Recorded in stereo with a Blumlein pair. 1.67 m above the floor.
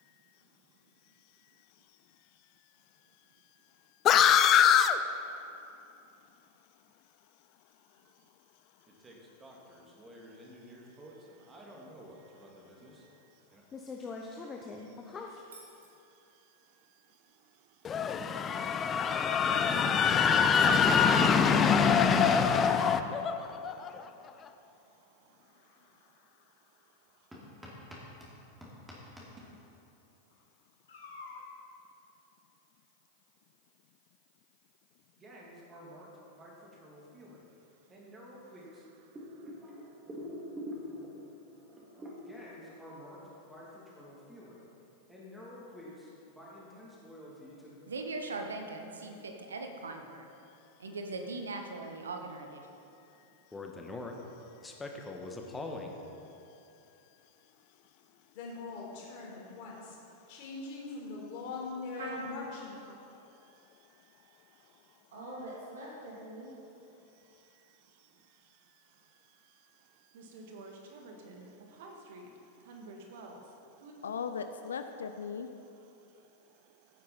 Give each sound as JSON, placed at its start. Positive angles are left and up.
{"t": 4.0, "sound": "a scream", "azimuth_deg": 30, "distance_m": 0.6}
{"t": 8.9, "sound": "a man speaking", "azimuth_deg": -20, "distance_m": 2.5}
{"t": 13.7, "sound": "a woman speaking", "azimuth_deg": 20, "distance_m": 1.0}
{"t": 15.5, "sound": "keys jangling", "azimuth_deg": -60, "distance_m": 2.5}
{"t": 17.9, "sound": "a scream", "azimuth_deg": 20, "distance_m": 0.8}
{"t": 23.1, "sound": "laughter", "azimuth_deg": 25, "distance_m": 0.9}
{"t": 27.3, "sound": "hammering", "azimuth_deg": -10, "distance_m": 2.5}
{"t": 29.4, "sound": "a splash", "azimuth_deg": -25, "distance_m": 2.0}
{"t": 30.9, "sound": "a cat meowing", "azimuth_deg": 70, "distance_m": 4.0}
{"t": 35.2, "sound": "a man speaking", "azimuth_deg": -25, "distance_m": 3.0}
{"t": 39.1, "sound": "boiling", "azimuth_deg": -15, "distance_m": 2.5}
{"t": 42.2, "sound": "a man speaking", "azimuth_deg": 0, "distance_m": 3.0}
{"t": 47.9, "sound": "a woman speaking", "azimuth_deg": -70, "distance_m": 1.2}
{"t": 53.5, "sound": "a man speaking", "azimuth_deg": 10, "distance_m": 1.5}
{"t": 58.3, "sound": "a woman speaking", "azimuth_deg": 45, "distance_m": 4.5}
{"t": 61.9, "sound": "a trumpet", "azimuth_deg": -65, "distance_m": 3.5}
{"t": 65.1, "sound": "a woman speaking", "azimuth_deg": -60, "distance_m": 3.0}
{"t": 70.1, "sound": "a woman speaking", "azimuth_deg": -55, "distance_m": 1.8}
{"t": 74.0, "sound": "a woman speaking", "azimuth_deg": 70, "distance_m": 0.5}